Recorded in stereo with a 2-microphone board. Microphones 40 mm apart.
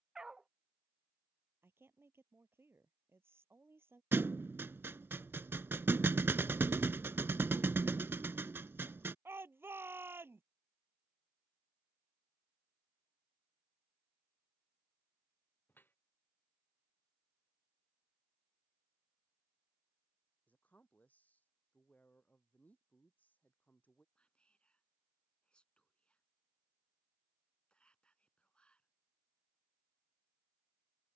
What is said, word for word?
I can't make it more clear. It's only sen- Advance! His accomplice, the wearer of the neat boots, had come to wait. Madera, estudia, trata de probar.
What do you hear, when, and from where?
0.1 s a dog barking: 15° right (ahead or behind)
1.6 s a woman speaking: 75° right (ahead or behind)
4.1 s a thud: 70° right (ahead or behind)
9.2 s a shout: 70° right (ahead or behind)
15.7 s dripping: 55° left (ahead or behind)
20.5 s a woman speaking: 40° left (ahead or behind)
24.1 s whispering: 25° left (ahead or behind)